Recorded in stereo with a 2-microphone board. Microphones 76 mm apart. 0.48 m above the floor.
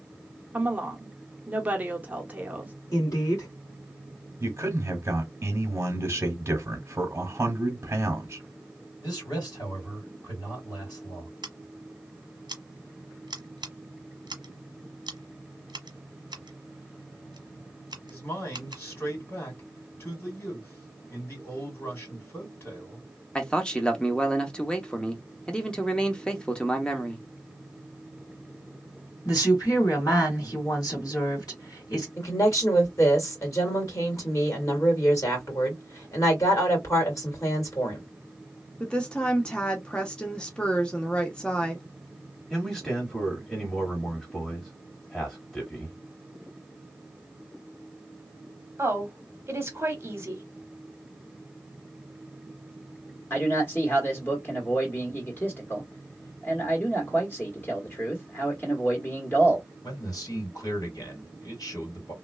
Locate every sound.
0.5 s a woman speaking: 25° right (ahead or behind), 0.8 m
2.9 s a woman speaking: 45° left (ahead or behind), 1.7 m
4.4 s a man speaking: 35° right (ahead or behind), 1.2 m
9.0 s a man speaking: 65° left (ahead or behind), 2.5 m
11.4 s scissors: 85° right, 0.9 m
18.1 s a man speaking: 35° left (ahead or behind), 2 m
23.4 s a man speaking: 10° left (ahead or behind), 0.7 m
29.2 s a woman speaking: 60° left (ahead or behind), 1.9 m
32.2 s a woman speaking: 45° left (ahead or behind), 2 m
38.8 s a woman speaking: 10° left (ahead or behind), 0.7 m
42.5 s a man speaking: 5° left (ahead or behind), 1.4 m
48.8 s a woman speaking: 35° right (ahead or behind), 1.1 m
53.3 s a man speaking: 30° left (ahead or behind), 1.3 m
59.8 s a man speaking: 60° left (ahead or behind), 1.8 m